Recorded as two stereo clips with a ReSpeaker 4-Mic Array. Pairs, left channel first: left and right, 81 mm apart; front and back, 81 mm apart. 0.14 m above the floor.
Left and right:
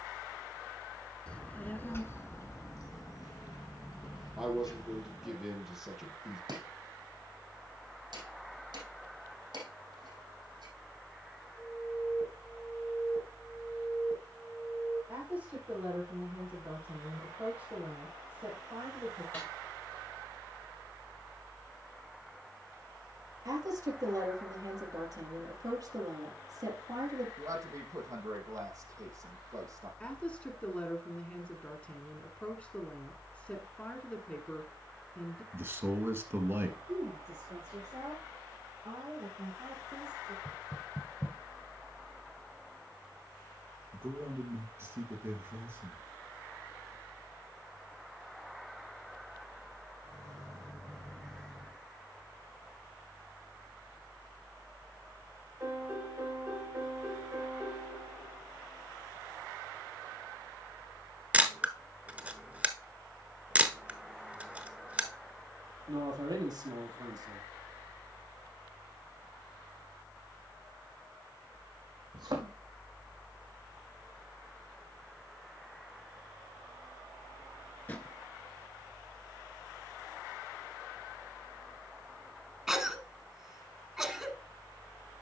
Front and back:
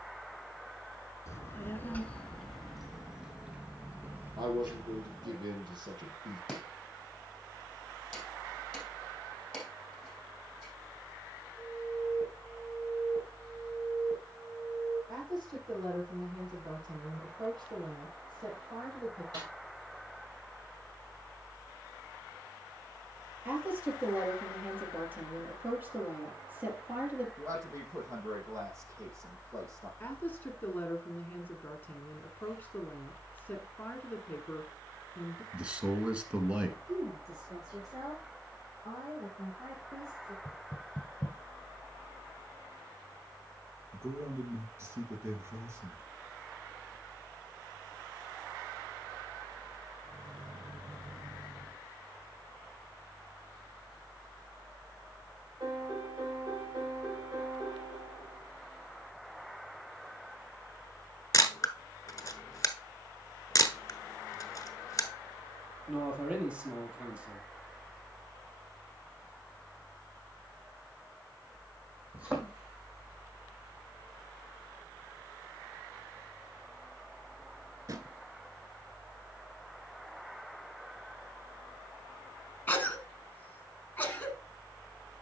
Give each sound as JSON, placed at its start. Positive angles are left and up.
{"t": 1.3, "sound": "a child speaking", "azimuth_deg": 20, "distance_m": 1.0}
{"t": 4.4, "sound": "a man speaking", "azimuth_deg": -175, "distance_m": 4.0}
{"t": 6.5, "sound": "chopping", "azimuth_deg": -85, "distance_m": 3.5}
{"t": 11.6, "sound": "an alarm", "azimuth_deg": -125, "distance_m": 6.0}
{"t": 15.1, "sound": "a woman speaking", "azimuth_deg": -155, "distance_m": 4.0}
{"t": 19.3, "sound": "a snare drum", "azimuth_deg": 155, "distance_m": 5.0}
{"t": 23.4, "sound": "a woman speaking", "azimuth_deg": -115, "distance_m": 4.0}
{"t": 27.4, "sound": "a man speaking", "azimuth_deg": -135, "distance_m": 5.5}
{"t": 30.0, "sound": "a woman speaking", "azimuth_deg": 35, "distance_m": 1.2}
{"t": 35.5, "sound": "a man speaking", "azimuth_deg": -115, "distance_m": 1.3}
{"t": 36.9, "sound": "a woman speaking", "azimuth_deg": -135, "distance_m": 3.0}
{"t": 40.5, "sound": "knocking", "azimuth_deg": 55, "distance_m": 1.7}
{"t": 43.9, "sound": "a man speaking", "azimuth_deg": -135, "distance_m": 2.5}
{"t": 50.0, "sound": "a microwave", "azimuth_deg": 165, "distance_m": 4.5}
{"t": 55.6, "sound": "a piano", "azimuth_deg": -150, "distance_m": 4.0}
{"t": 61.3, "sound": "a camera shutter", "azimuth_deg": -25, "distance_m": 1.0}
{"t": 65.9, "sound": "a man speaking", "azimuth_deg": -105, "distance_m": 3.0}
{"t": 72.1, "sound": "a thud", "azimuth_deg": -110, "distance_m": 2.5}
{"t": 77.9, "sound": "a drawer", "azimuth_deg": 155, "distance_m": 0.8}
{"t": 82.7, "sound": "a cough", "azimuth_deg": -15, "distance_m": 1.1}